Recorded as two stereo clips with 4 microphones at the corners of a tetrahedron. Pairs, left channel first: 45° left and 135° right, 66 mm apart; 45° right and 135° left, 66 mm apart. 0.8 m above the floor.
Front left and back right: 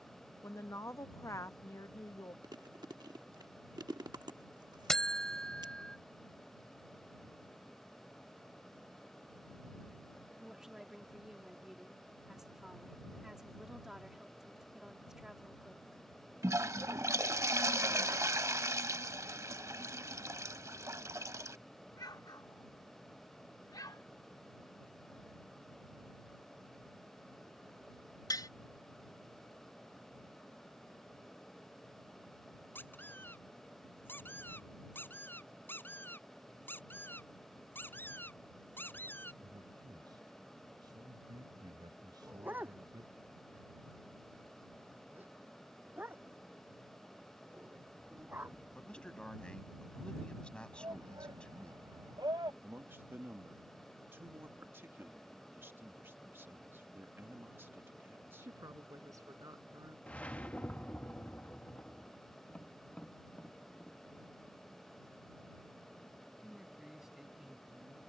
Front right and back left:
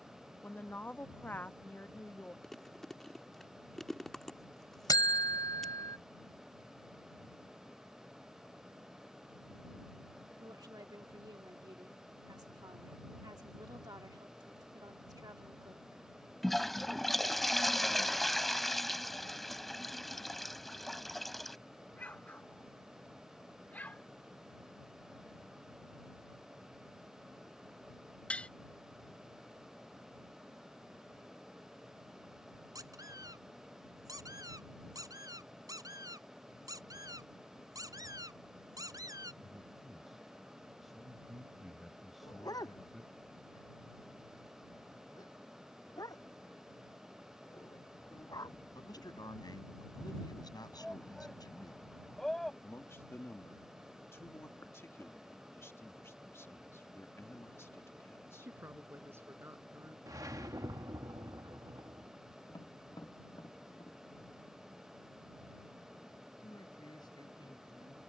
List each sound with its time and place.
0.4 s a woman speaking: 10° left
2.4 s chewing: 130° right
4.9 s a buzzer: 35° right
10.4 s a woman speaking: 145° left
16.4 s a toilet flushing: 135° right
22.0 s an explosion: 20° left
28.3 s tapping: 25° left
32.8 s a squeak: 105° left
39.4 s a man speaking: 135° right
42.2 s a dog barking: 70° right
48.8 s a man speaking: 30° right
50.7 s a shout: 130° right
52.6 s a man speaking: 85° right
58.4 s a woman speaking: 170° right
60.1 s a whoosh: 115° left
62.5 s tapping: 30° right
66.4 s a man speaking: 50° right